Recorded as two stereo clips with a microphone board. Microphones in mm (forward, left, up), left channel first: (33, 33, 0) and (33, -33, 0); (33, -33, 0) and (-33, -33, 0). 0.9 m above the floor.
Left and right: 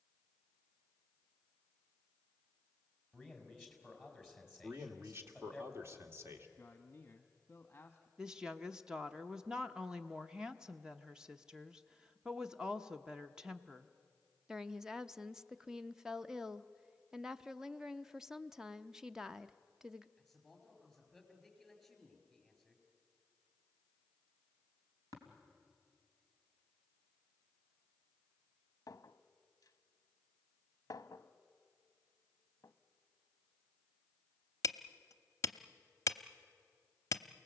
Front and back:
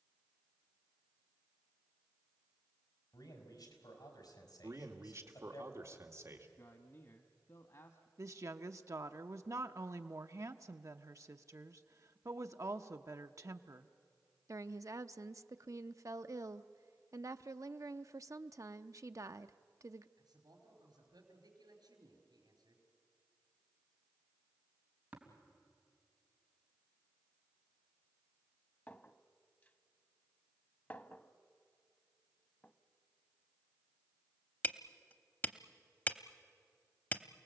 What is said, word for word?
Korean reached for other sensations. This youngest daughter was not only more handsome than her sisters, but was also better tempered. During his absence, the queen fell ill, and after lingering for some time, she died. To the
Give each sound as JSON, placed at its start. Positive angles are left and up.
{"t": 3.1, "sound": "a man speaking", "azimuth_deg": 0, "distance_m": 5.0}
{"t": 4.6, "sound": "a man speaking", "azimuth_deg": -135, "distance_m": 2.0}
{"t": 6.6, "sound": "a man speaking", "azimuth_deg": 30, "distance_m": 1.2}
{"t": 8.2, "sound": "a woman speaking", "azimuth_deg": -165, "distance_m": 0.8}
{"t": 14.5, "sound": "a woman speaking", "azimuth_deg": -170, "distance_m": 0.6}
{"t": 20.2, "sound": "a man speaking", "azimuth_deg": -175, "distance_m": 5.0}
{"t": 25.1, "sound": "tapping", "azimuth_deg": -115, "distance_m": 3.0}
{"t": 28.9, "sound": "a clink", "azimuth_deg": 65, "distance_m": 0.7}
{"t": 34.6, "sound": "hammering", "azimuth_deg": 60, "distance_m": 0.7}